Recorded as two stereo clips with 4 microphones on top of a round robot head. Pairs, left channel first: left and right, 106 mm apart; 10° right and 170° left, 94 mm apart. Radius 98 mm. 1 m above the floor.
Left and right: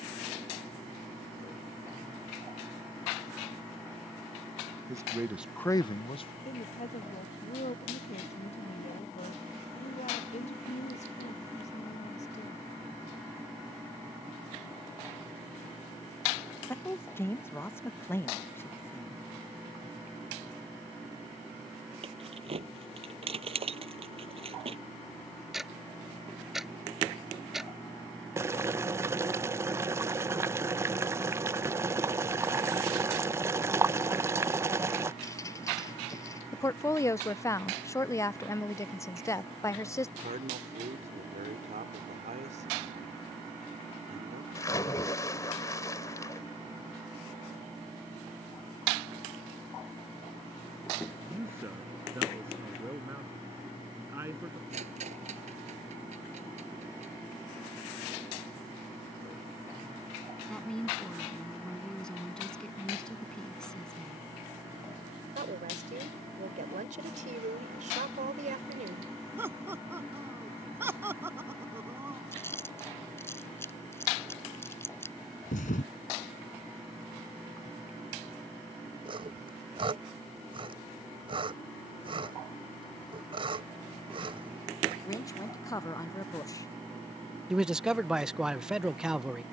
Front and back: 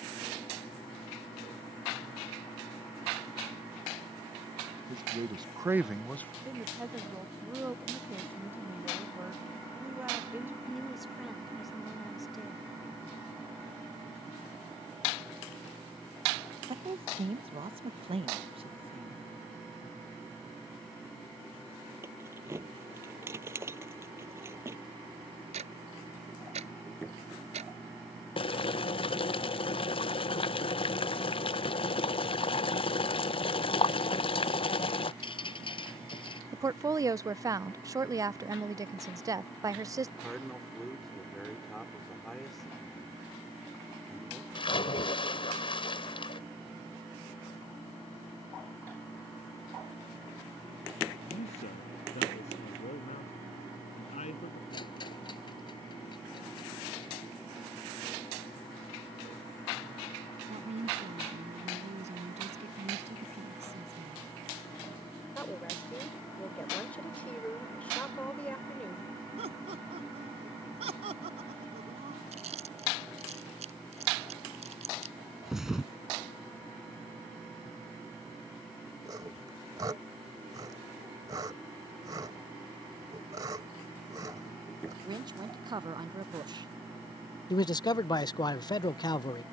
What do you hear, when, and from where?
4.9 s a man speaking: 150° right; by 6.3 s 55° left
6.5 s a woman speaking: 100° left
10.7 s a woman speaking: 80° left
16.7 s a woman speaking: 160° left
22.0 s keys jangling: 125° right
25.5 s ticking: 175° right
28.4 s boiling: 25° right
35.2 s dripping: 25° left
36.5 s a woman speaking: 140° left
40.2 s a man speaking: 100° right
44.5 s a splash: 25° left
51.3 s a man speaking: 15° right
54.7 s a rattle: 65° right
60.5 s a woman speaking: 175° left
65.3 s a woman speaking: 90° right
69.4 s laughter: 160° right
72.3 s chewing: 160° left
75.5 s a thud: 85° left
79.0 s sawing: 130° right
85.0 s a woman speaking: 140° left
87.5 s a man speaking: 10° right